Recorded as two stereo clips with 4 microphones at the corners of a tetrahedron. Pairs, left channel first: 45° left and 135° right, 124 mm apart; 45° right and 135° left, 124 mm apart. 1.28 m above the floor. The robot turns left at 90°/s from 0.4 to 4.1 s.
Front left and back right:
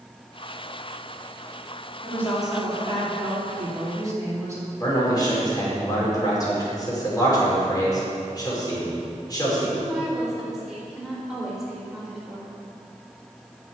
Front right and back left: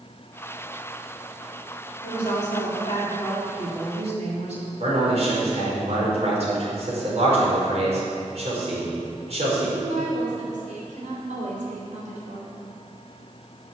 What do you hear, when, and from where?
2.0 s a woman speaking: 15° right, 4 m; by 4.6 s 160° left, 4 m
4.8 s a man speaking: 105° left, 4.5 m
9.8 s a woman speaking: 140° left, 4 m